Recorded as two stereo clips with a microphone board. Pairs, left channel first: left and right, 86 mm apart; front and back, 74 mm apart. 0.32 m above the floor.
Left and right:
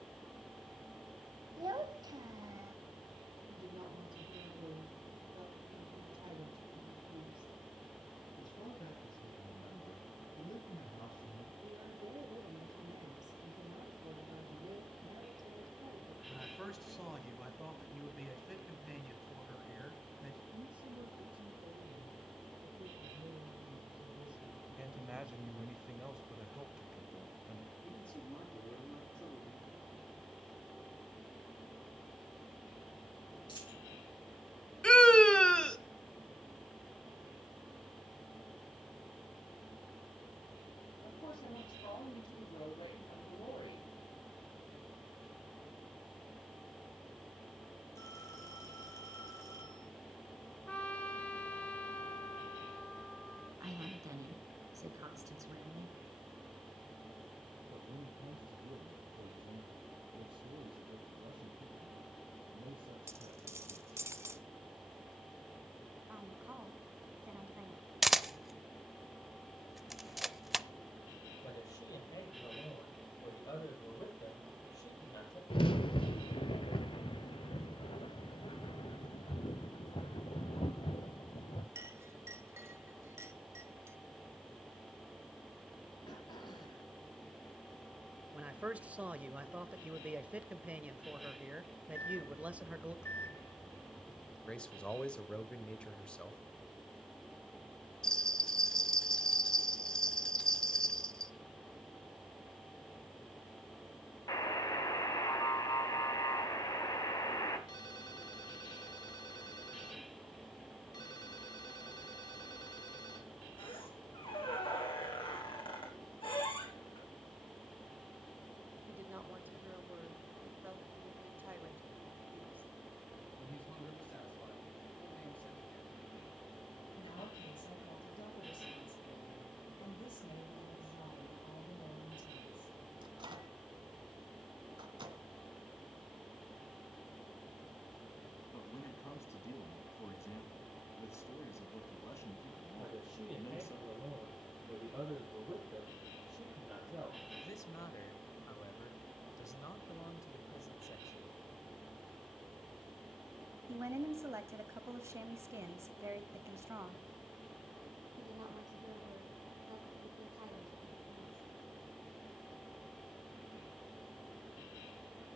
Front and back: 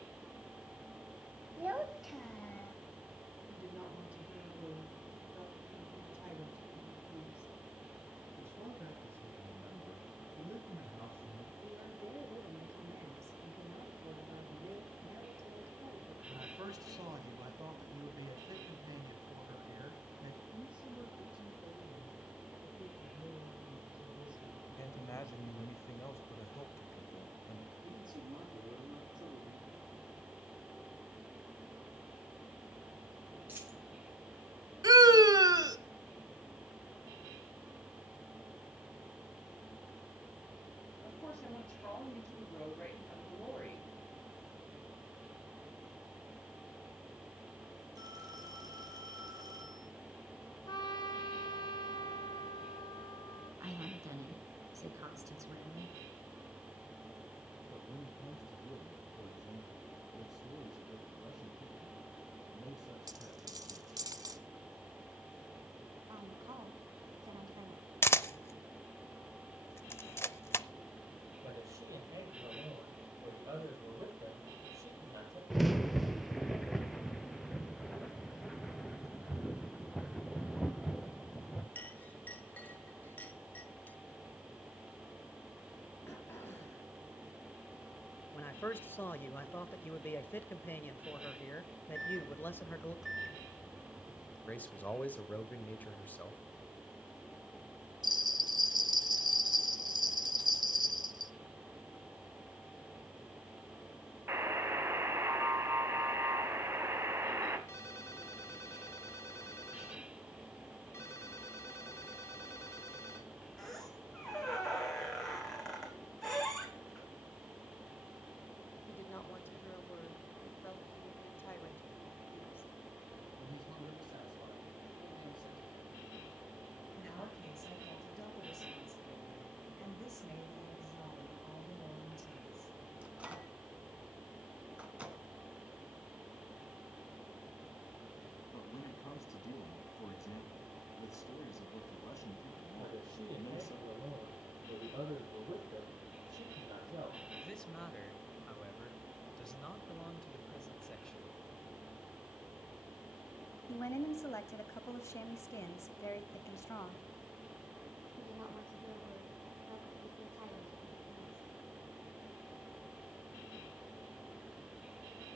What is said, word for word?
Can't imagine you anything else but a help to people. Of course, I went crawling into the road right in front of the lorry. I haven't done it, said Constance wearily. But when it comes to dealing, for example, with stories about Russian people, no such test exists. On the call, said Andrea. But if she and Hank were alone, or the others were with them, she could not take it. When I first saw you, I thought that you would be a fit companion for her here, that you would lessen her gl- Grace was always a roving nature herself. He did not want to hear a word. He felt that he would be a tyrant if he refused. When he's hungry and satisfied, he'll answer. In our case, I felt a double responsibility, and this made me anxiety all the more intense. But when it comes to dealing, for example, with stories of what the Russian people want, but if she and Hank were alone, or the others were with them, she could not tell. This matter, however, does not belong to the present section. He went in and selected a couple of chamois skins, very thick and strong. He did not want to hear a word. He felt that he would be a tyrant if he refused.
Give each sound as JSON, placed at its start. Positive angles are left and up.
{"t": 1.6, "sound": "a child speaking", "azimuth_deg": -115, "distance_m": 1.7}
{"t": 3.5, "sound": "a woman speaking", "azimuth_deg": -110, "distance_m": 4.5}
{"t": 8.4, "sound": "a man speaking", "azimuth_deg": 125, "distance_m": 5.0}
{"t": 11.6, "sound": "a woman speaking", "azimuth_deg": -130, "distance_m": 5.5}
{"t": 16.3, "sound": "a man speaking", "azimuth_deg": 180, "distance_m": 2.5}
{"t": 20.5, "sound": "a woman speaking", "azimuth_deg": -105, "distance_m": 4.0}
{"t": 24.8, "sound": "a man speaking", "azimuth_deg": -15, "distance_m": 1.2}
{"t": 27.8, "sound": "a man speaking", "azimuth_deg": 170, "distance_m": 6.5}
{"t": 33.5, "sound": "a dropped coin", "azimuth_deg": 115, "distance_m": 9.5}
{"t": 34.8, "sound": "a scream", "azimuth_deg": 170, "distance_m": 1.7}
{"t": 41.0, "sound": "a woman speaking", "azimuth_deg": 75, "distance_m": 7.0}
{"t": 48.0, "sound": "a phone ringing", "azimuth_deg": 150, "distance_m": 6.5}
{"t": 50.7, "sound": "a trumpet", "azimuth_deg": 20, "distance_m": 2.0}
{"t": 53.6, "sound": "a woman speaking", "azimuth_deg": -135, "distance_m": 3.0}
{"t": 57.7, "sound": "a man speaking", "azimuth_deg": -90, "distance_m": 3.0}
{"t": 63.1, "sound": "a dropped coin", "azimuth_deg": -145, "distance_m": 1.0}
{"t": 66.1, "sound": "a woman speaking", "azimuth_deg": -160, "distance_m": 2.5}
{"t": 68.0, "sound": "a camera shutter", "azimuth_deg": -5, "distance_m": 0.7}
{"t": 71.4, "sound": "a man speaking", "azimuth_deg": 135, "distance_m": 8.0}
{"t": 75.5, "sound": "a crack", "azimuth_deg": 90, "distance_m": 1.0}
{"t": 81.8, "sound": "a clink", "azimuth_deg": -50, "distance_m": 1.1}
{"t": 86.1, "sound": "throat clearing", "azimuth_deg": 60, "distance_m": 4.5}
{"t": 88.3, "sound": "a man speaking", "azimuth_deg": -30, "distance_m": 0.9}
{"t": 92.0, "sound": "a microwave", "azimuth_deg": 100, "distance_m": 0.9}
{"t": 94.5, "sound": "a man speaking", "azimuth_deg": 30, "distance_m": 1.4}
{"t": 98.0, "sound": "a bell", "azimuth_deg": 170, "distance_m": 0.6}
{"t": 104.3, "sound": "a buzzer", "azimuth_deg": 130, "distance_m": 2.0}
{"t": 107.7, "sound": "a ringtone", "azimuth_deg": 55, "distance_m": 2.5}
{"t": 113.6, "sound": "a squeak", "azimuth_deg": 85, "distance_m": 5.0}
{"t": 118.9, "sound": "a woman speaking", "azimuth_deg": -40, "distance_m": 1.6}
{"t": 123.4, "sound": "a man speaking", "azimuth_deg": 165, "distance_m": 5.5}
{"t": 127.0, "sound": "a woman speaking", "azimuth_deg": 85, "distance_m": 7.0}
{"t": 133.0, "sound": "a microwave", "azimuth_deg": -105, "distance_m": 2.0}
{"t": 138.5, "sound": "a man speaking", "azimuth_deg": 40, "distance_m": 2.5}
{"t": 142.8, "sound": "a man speaking", "azimuth_deg": -170, "distance_m": 6.0}
{"t": 147.4, "sound": "a man speaking", "azimuth_deg": 75, "distance_m": 1.1}
{"t": 153.7, "sound": "a woman speaking", "azimuth_deg": -40, "distance_m": 1.5}
{"t": 158.2, "sound": "a woman speaking", "azimuth_deg": -125, "distance_m": 2.5}